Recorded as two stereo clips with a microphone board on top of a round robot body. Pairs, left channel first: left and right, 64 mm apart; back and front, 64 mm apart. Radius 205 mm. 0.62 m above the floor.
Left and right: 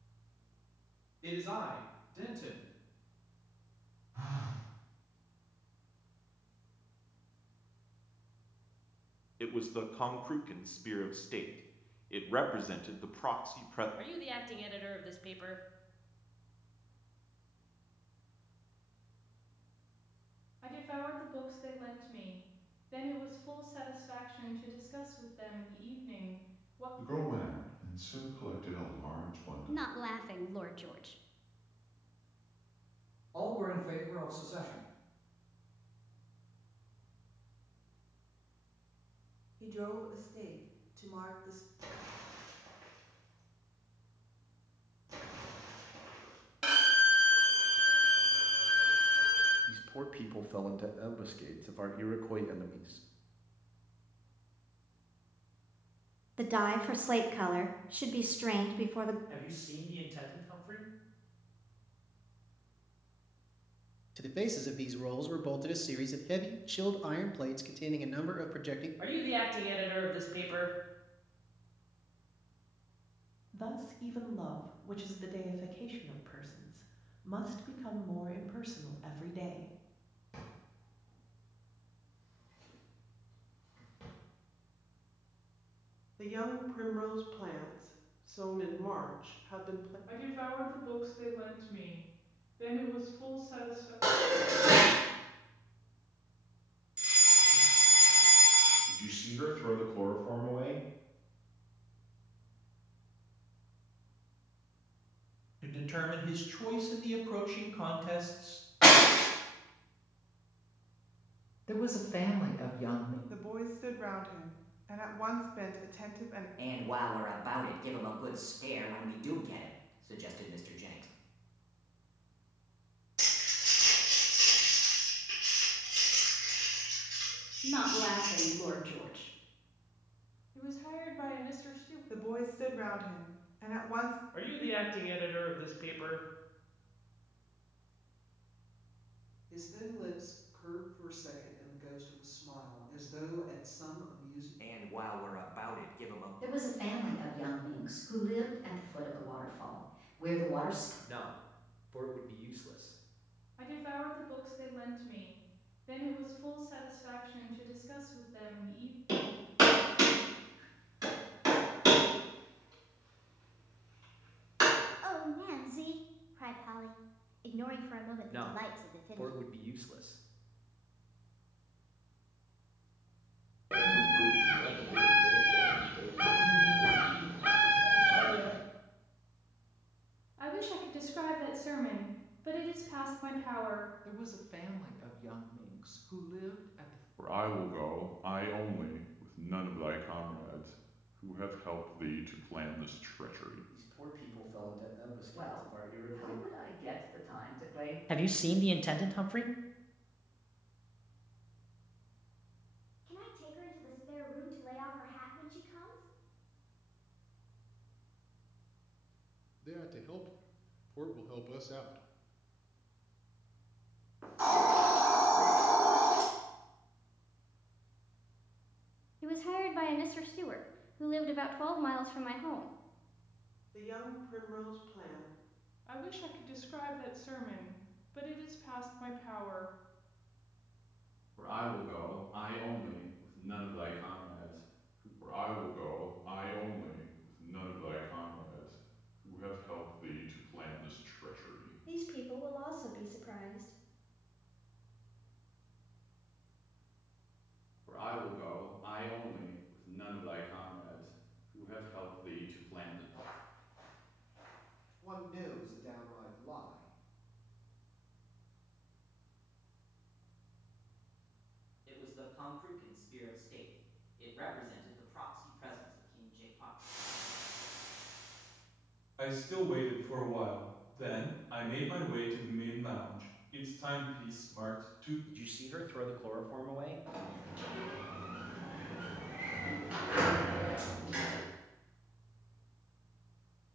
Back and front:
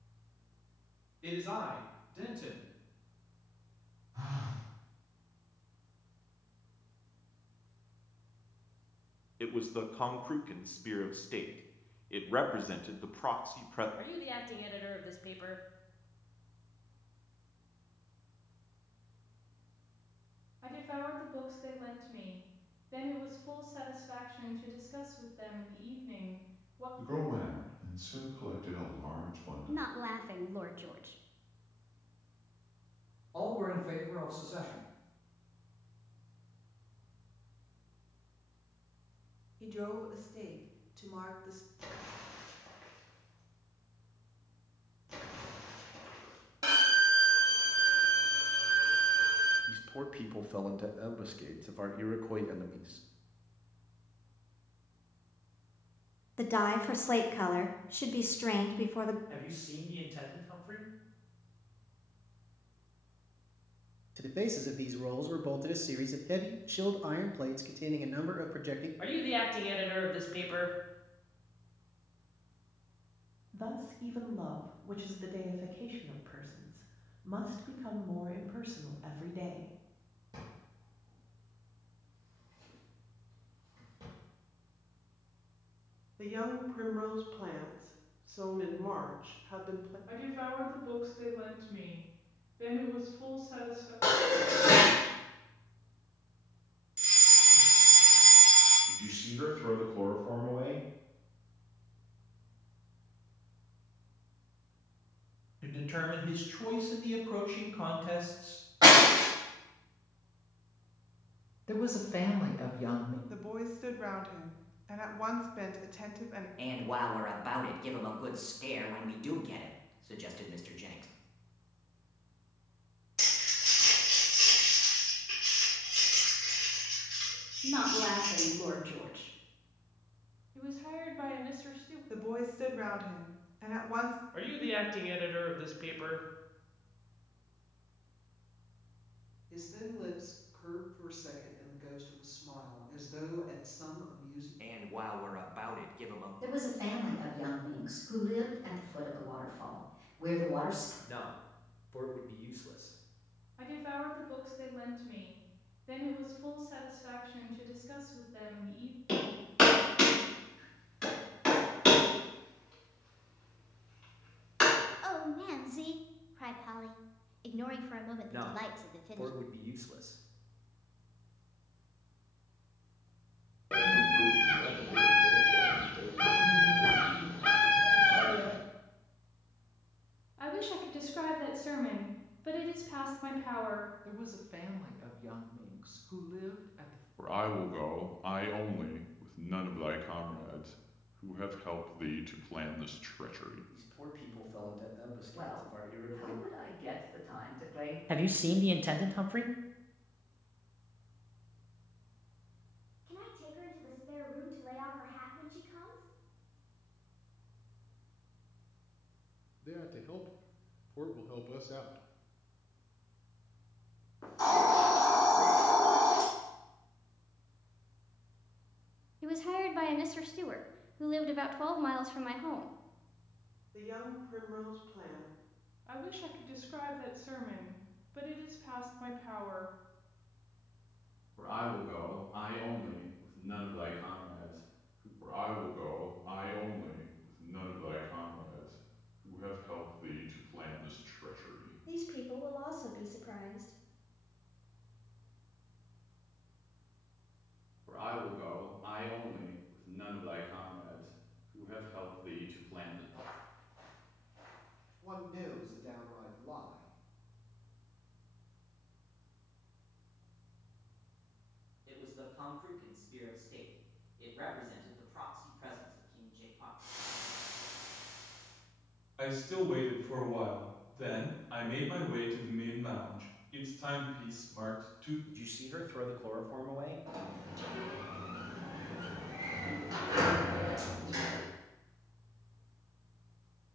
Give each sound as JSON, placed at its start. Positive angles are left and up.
{"t": 1.2, "sound": "a man speaking", "azimuth_deg": -65, "distance_m": 1.6}
{"t": 4.1, "sound": "a phone buzzing", "azimuth_deg": -35, "distance_m": 0.7}
{"t": 9.4, "sound": "a man speaking", "azimuth_deg": 140, "distance_m": 0.5}
{"t": 14.0, "sound": "a woman speaking", "azimuth_deg": -175, "distance_m": 0.6}
{"t": 20.6, "sound": "a woman speaking", "azimuth_deg": -25, "distance_m": 1.7}
{"t": 27.0, "sound": "a man speaking", "azimuth_deg": 5, "distance_m": 1.5}
{"t": 29.7, "sound": "a woman speaking", "azimuth_deg": 5, "distance_m": 0.5}
{"t": 33.3, "sound": "a man speaking", "azimuth_deg": -85, "distance_m": 1.9}
{"t": 39.6, "sound": "a woman speaking", "azimuth_deg": -85, "distance_m": 1.1}
{"t": 41.8, "sound": "an explosion", "azimuth_deg": -80, "distance_m": 1.3}
{"t": 46.6, "sound": "a violin", "azimuth_deg": -10, "distance_m": 1.3}
{"t": 49.7, "sound": "a man speaking", "azimuth_deg": -50, "distance_m": 0.6}
{"t": 56.4, "sound": "a woman speaking", "azimuth_deg": -145, "distance_m": 0.6}
{"t": 59.3, "sound": "a man speaking", "azimuth_deg": -125, "distance_m": 1.7}
{"t": 64.2, "sound": "a man speaking", "azimuth_deg": 5, "distance_m": 0.5}
{"t": 69.0, "sound": "a woman speaking", "azimuth_deg": -105, "distance_m": 1.0}
{"t": 73.5, "sound": "a woman speaking", "azimuth_deg": 5, "distance_m": 0.9}
{"t": 80.3, "sound": "a drawer", "azimuth_deg": 5, "distance_m": 0.7}
{"t": 86.2, "sound": "a woman speaking", "azimuth_deg": -30, "distance_m": 0.9}
{"t": 90.1, "sound": "a woman speaking", "azimuth_deg": -50, "distance_m": 1.6}
{"t": 94.0, "sound": "dishes clattering", "azimuth_deg": -130, "distance_m": 0.8}
{"t": 97.0, "sound": "a fire alarm", "azimuth_deg": -40, "distance_m": 1.5}
{"t": 98.9, "sound": "a man speaking", "azimuth_deg": 10, "distance_m": 1.8}
{"t": 105.6, "sound": "a man speaking", "azimuth_deg": -165, "distance_m": 1.2}
{"t": 108.8, "sound": "breaking glass", "azimuth_deg": 5, "distance_m": 1.3}
{"t": 111.7, "sound": "a woman speaking", "azimuth_deg": 135, "distance_m": 0.6}
{"t": 113.3, "sound": "a woman speaking", "azimuth_deg": -65, "distance_m": 0.7}
{"t": 116.6, "sound": "a man speaking", "azimuth_deg": -95, "distance_m": 0.9}
{"t": 123.2, "sound": "crumpling", "azimuth_deg": -90, "distance_m": 1.4}
{"t": 127.6, "sound": "a woman speaking", "azimuth_deg": 30, "distance_m": 1.2}
{"t": 130.6, "sound": "a woman speaking", "azimuth_deg": 65, "distance_m": 0.8}
{"t": 132.1, "sound": "a woman speaking", "azimuth_deg": 60, "distance_m": 0.9}
{"t": 134.3, "sound": "a woman speaking", "azimuth_deg": 80, "distance_m": 0.8}
{"t": 139.5, "sound": "a woman speaking", "azimuth_deg": -100, "distance_m": 1.5}
{"t": 144.6, "sound": "a man speaking", "azimuth_deg": 65, "distance_m": 0.8}
{"t": 146.4, "sound": "a woman speaking", "azimuth_deg": -20, "distance_m": 2.0}
{"t": 151.1, "sound": "a man speaking", "azimuth_deg": -145, "distance_m": 0.9}
{"t": 153.6, "sound": "a woman speaking", "azimuth_deg": -50, "distance_m": 1.5}
{"t": 159.1, "sound": "hammering", "azimuth_deg": -100, "distance_m": 1.2}
{"t": 165.0, "sound": "a woman speaking", "azimuth_deg": -95, "distance_m": 0.6}
{"t": 168.3, "sound": "a man speaking", "azimuth_deg": -25, "distance_m": 0.6}
{"t": 173.7, "sound": "a scream", "azimuth_deg": -125, "distance_m": 0.9}
{"t": 180.4, "sound": "a woman speaking", "azimuth_deg": -115, "distance_m": 0.8}
{"t": 184.1, "sound": "a woman speaking", "azimuth_deg": -30, "distance_m": 0.7}
{"t": 187.2, "sound": "a man speaking", "azimuth_deg": -105, "distance_m": 0.6}
{"t": 193.7, "sound": "a man speaking", "azimuth_deg": -90, "distance_m": 1.0}
{"t": 195.3, "sound": "a man speaking", "azimuth_deg": -100, "distance_m": 1.4}
{"t": 198.1, "sound": "a man speaking", "azimuth_deg": 30, "distance_m": 0.5}
{"t": 203.1, "sound": "a woman speaking", "azimuth_deg": 35, "distance_m": 1.2}
{"t": 209.6, "sound": "a man speaking", "azimuth_deg": -175, "distance_m": 0.6}
{"t": 214.2, "sound": "a hiss", "azimuth_deg": -150, "distance_m": 1.3}
{"t": 219.2, "sound": "a woman speaking", "azimuth_deg": 65, "distance_m": 0.5}
{"t": 223.7, "sound": "a woman speaking", "azimuth_deg": 20, "distance_m": 1.4}
{"t": 225.9, "sound": "a woman speaking", "azimuth_deg": 25, "distance_m": 0.8}
{"t": 231.4, "sound": "a man speaking", "azimuth_deg": -140, "distance_m": 1.7}
{"t": 235.2, "sound": "a man speaking", "azimuth_deg": -15, "distance_m": 1.5}
{"t": 241.9, "sound": "a woman speaking", "azimuth_deg": 165, "distance_m": 0.7}
{"t": 247.9, "sound": "a man speaking", "azimuth_deg": 35, "distance_m": 1.1}
{"t": 253.1, "sound": "footsteps", "azimuth_deg": 75, "distance_m": 1.2}
{"t": 255.0, "sound": "a man speaking", "azimuth_deg": -20, "distance_m": 1.3}
{"t": 261.9, "sound": "a man speaking", "azimuth_deg": -5, "distance_m": 1.3}
{"t": 266.8, "sound": "frying", "azimuth_deg": -50, "distance_m": 1.4}
{"t": 269.2, "sound": "a man speaking", "azimuth_deg": -70, "distance_m": 2.0}
{"t": 275.3, "sound": "a man speaking", "azimuth_deg": -30, "distance_m": 0.8}
{"t": 277.1, "sound": "a sliding door", "azimuth_deg": -20, "distance_m": 0.9}